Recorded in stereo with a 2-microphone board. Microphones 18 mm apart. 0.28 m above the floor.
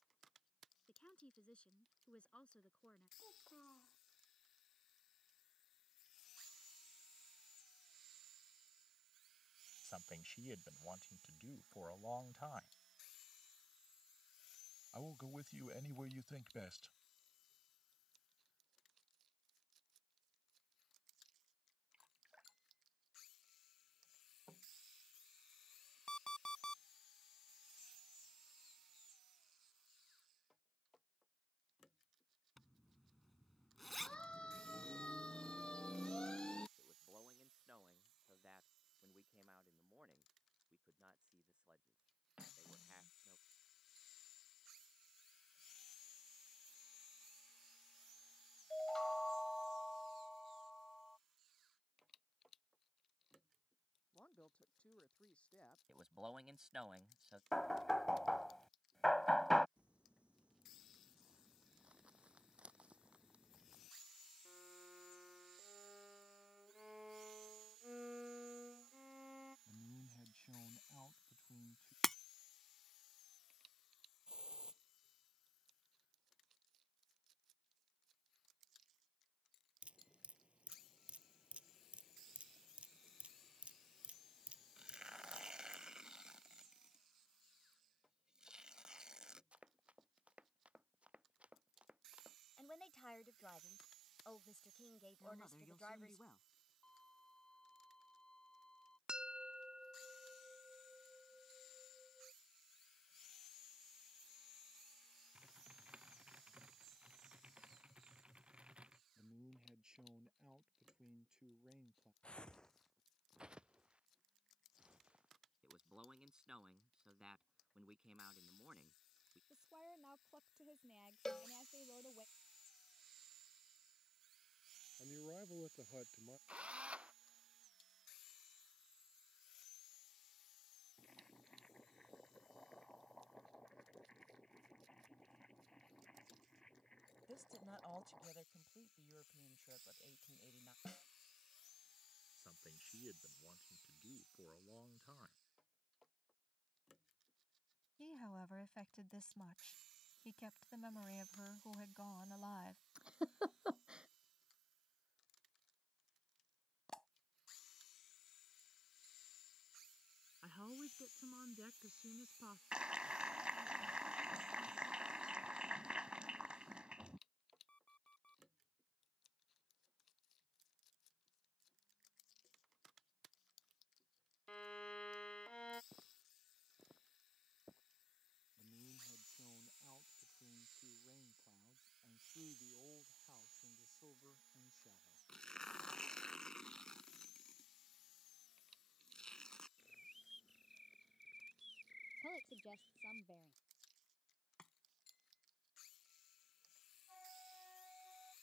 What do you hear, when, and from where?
0.9 s a woman speaking: 65° left (ahead or behind)
3.2 s a child speaking: 50° left (ahead or behind)
9.8 s a man speaking: 25° left (ahead or behind)
14.9 s a man speaking: 20° right (ahead or behind)
21.9 s dripping: 60° right (ahead or behind)
24.5 s knocking: 45° right (ahead or behind)
26.1 s an alarm clock: 30° left (ahead or behind)
32.6 s a zipper: centre (ahead or behind)
34.0 s a siren: 50° left (ahead or behind); by 36.7 s 45° left (ahead or behind)
36.8 s a man speaking: 60° right (ahead or behind)
42.4 s cutlery clinking: 75° right (ahead or behind)
48.7 s a chime: 20° left (ahead or behind)
54.1 s a man speaking: 80° left
55.9 s a man speaking: 25° right (ahead or behind)
57.5 s knocking: 15° left (ahead or behind)
59.8 s crumpling: 75° right (ahead or behind)
64.5 s a violin: 5° right (ahead or behind)
69.7 s a man speaking: 50° left (ahead or behind)
72.0 s breaking glass: 15° left (ahead or behind)
74.3 s a hiss: 35° right (ahead or behind)
79.8 s dripping: 80° right
84.8 s tearing paper: 40° right (ahead or behind)
89.5 s running footsteps: 85° right
92.6 s a woman speaking: 25° left (ahead or behind)
95.2 s a man speaking: 60° left (ahead or behind)
96.8 s a violin: 40° left (ahead or behind)
99.1 s a bell: 50° right (ahead or behind)
105.3 s typing on a keyboard: 60° right (ahead or behind)
109.2 s a man speaking: 40° right (ahead or behind)
112.2 s footsteps: 70° left (ahead or behind); by 115.3 s 65° right (ahead or behind)
115.6 s a man speaking: 45° right (ahead or behind)
119.5 s a woman speaking: 35° right (ahead or behind)
121.2 s a cowbell: 25° left (ahead or behind)
125.0 s a man speaking: 30° left (ahead or behind)
126.5 s a drill: 85° right
131.0 s boiling: 35° left (ahead or behind)
137.3 s a woman speaking: 10° right (ahead or behind)
140.8 s a snare drum: 20° left (ahead or behind)
142.4 s a man speaking: 5° right (ahead or behind)
148.0 s a woman speaking: 45° left (ahead or behind)
152.9 s a giggle: 50° right (ahead or behind)
156.9 s a pop: 35° left (ahead or behind)
160.4 s a woman speaking: 65° right (ahead or behind)
162.7 s a clap: 55° right (ahead or behind)
167.7 s an alarm clock: 85° left
174.5 s a violin: 50° left (ahead or behind)
175.9 s footsteps: 75° right (ahead or behind); by 177.8 s 65° right (ahead or behind)
178.6 s a man speaking: 5° left (ahead or behind)
185.3 s tearing paper: 35° left (ahead or behind)
189.8 s a bird: 10° right (ahead or behind)
192.2 s a woman speaking: 20° left (ahead or behind)
194.6 s chopping: 60° left (ahead or behind)
197.1 s a flute: 30° right (ahead or behind)